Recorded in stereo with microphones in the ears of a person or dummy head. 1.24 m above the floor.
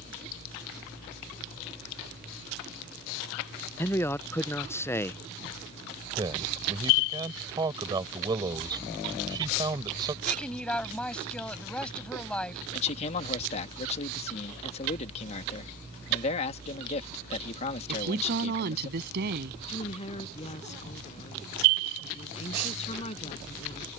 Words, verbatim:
Henriot could not say. Then, when he began to talk about the willows, she found that such... She can eat out of my skillet the rest of her life. And she came on horseback, richly beseen, and saluted King Arthur, and there asked him a gift that he promised her when she gave him. It keeps on on to this day. Human hairs, yes, hold on. I was anxious for my death in order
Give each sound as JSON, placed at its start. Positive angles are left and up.
{"t": 3.8, "sound": "a man speaking", "side_deg": 10}
{"t": 6.2, "sound": "a man speaking", "side_deg": -25}
{"t": 10.2, "sound": "a woman speaking", "side_deg": 5}
{"t": 12.7, "sound": "a man speaking", "side_deg": 35}
{"t": 17.9, "sound": "a woman speaking", "side_deg": -60}
{"t": 19.7, "sound": "a woman speaking", "side_deg": 35}